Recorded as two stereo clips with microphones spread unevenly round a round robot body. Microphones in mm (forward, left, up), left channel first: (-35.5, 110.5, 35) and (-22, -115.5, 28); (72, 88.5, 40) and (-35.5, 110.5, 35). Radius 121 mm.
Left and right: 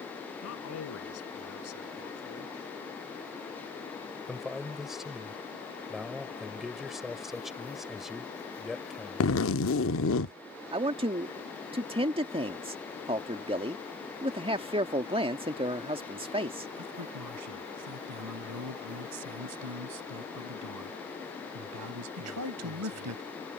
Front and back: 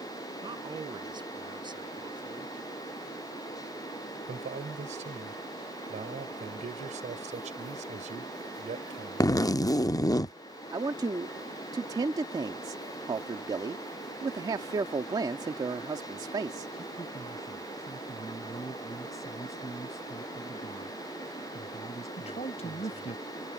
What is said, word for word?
Not always, William said thoughtfully. Confide in this team now and give yourself such ease as you yet can. I want to, to tend to things, faltered Billy, with a half-fearful glance into her husband's face. With precaution, Sapphire rolled red sandstone spoke by the door. He tried to lift it,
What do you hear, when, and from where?
0.4 s a man speaking: 120° left
4.3 s a man speaking: 175° right
9.2 s a zipper: 50° left
10.7 s a man speaking: 145° right
16.8 s a man speaking: 85° right
22.2 s a man speaking: 65° right